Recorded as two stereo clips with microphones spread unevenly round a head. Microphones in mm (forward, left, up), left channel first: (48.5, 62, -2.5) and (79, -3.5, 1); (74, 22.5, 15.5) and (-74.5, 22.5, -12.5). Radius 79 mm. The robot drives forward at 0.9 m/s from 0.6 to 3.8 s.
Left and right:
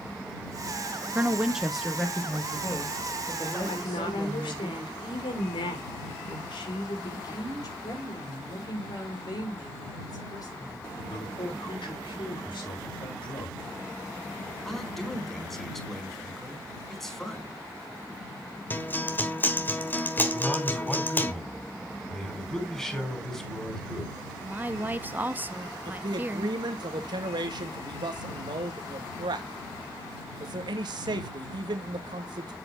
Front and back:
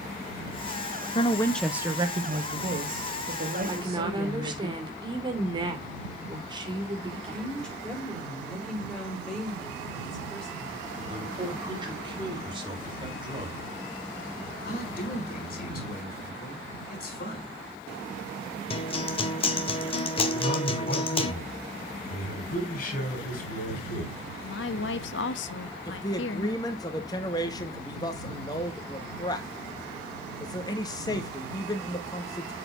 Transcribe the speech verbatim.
Colonel Winchester recognized the voice. But the I did not understand even now when she would begin trembling, looking round vainly at his person. The poor creature killed herself with that drug. I like doing things, he explained frankly. It's fun. Ron was quite good. They have a goodly share of this world's good. My wife's also, I hear. The agreement of a generation to be thus annulled with breath. Was there any safety, even in the conflict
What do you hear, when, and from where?
1.1 s a woman speaking: 15° right, 0.8 m; by 4.7 s straight behind, 2 m
3.7 s a woman speaking: 120° left, 2.5 m
7.1 s a woman speaking: 90° left, 5.5 m
11.1 s a man speaking: 120° left, 5 m
14.7 s a man speaking: 30° left, 5 m
18.7 s a guitar: 50° left, 1.4 m
20.3 s a man speaking: 35° left, 5.5 m
24.4 s a woman speaking: straight ahead, 1.0 m
25.9 s a man speaking: 70° right, 1.4 m